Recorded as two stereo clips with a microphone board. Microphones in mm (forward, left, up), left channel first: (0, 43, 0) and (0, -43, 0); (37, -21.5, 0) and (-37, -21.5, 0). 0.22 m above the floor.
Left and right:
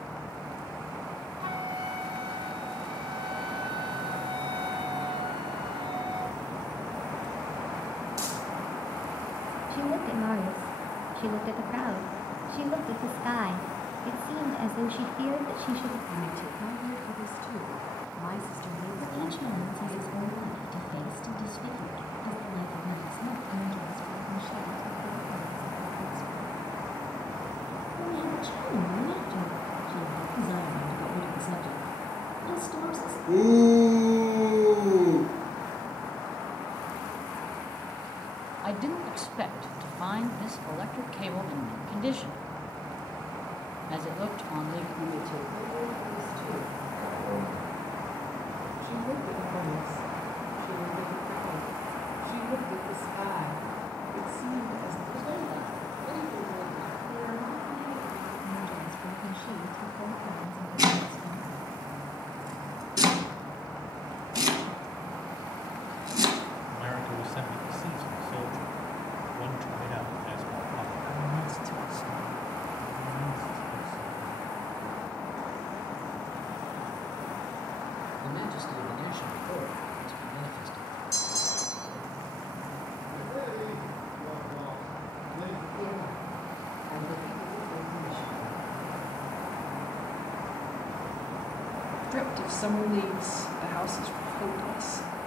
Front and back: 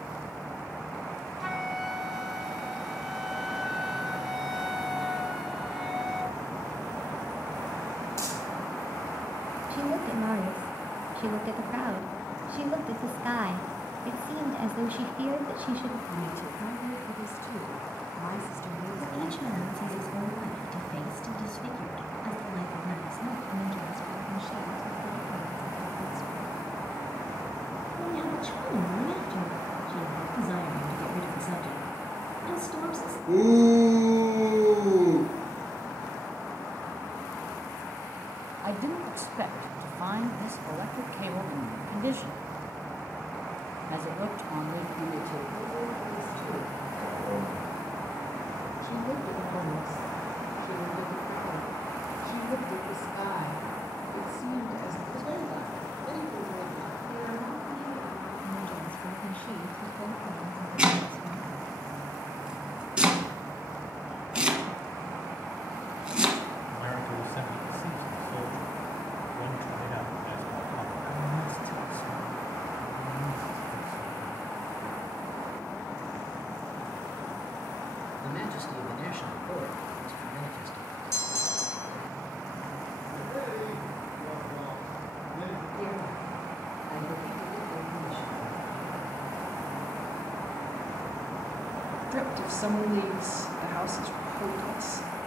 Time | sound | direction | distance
1.4 | a flute | 90° right | 1.1 m
8.2 | crumpling | 45° right | 5.5 m
9.7 | a woman speaking | 140° right | 1.1 m
16.1 | a woman speaking | 35° left | 2.0 m
19.0 | a woman speaking | 75° left | 3 m
23.5 | a woman speaking | 95° right | 3 m
28.0 | a woman speaking | 75° left | 3 m
33.3 | a shout | 135° right | 5.5 m
38.6 | a man speaking | 165° right | 1.1 m
45.0 | a woman speaking | 60° right | 4 m
47.0 | a man speaking | 100° right | 9.5 m
48.8 | a woman speaking | 35° right | 4 m
55.1 | a man speaking | 85° right | 9 m
57.1 | a woman speaking | 90° right | 8 m
58.4 | a woman speaking | 70° left | 5 m
60.8 | chopping | 105° right | 1.8 m
66.7 | a man speaking | 15° right | 1.8 m
71.0 | a man speaking | 25° left | 1.4 m
72.8 | a man speaking | straight ahead | 6 m
78.2 | a man speaking | 65° left | 3 m
81.1 | a bell | 45° left | 2.5 m
83.1 | a man speaking | 70° right | 3 m
85.8 | a woman speaking | 50° left | 5.5 m
92.1 | a woman speaking | 155° left | 1.4 m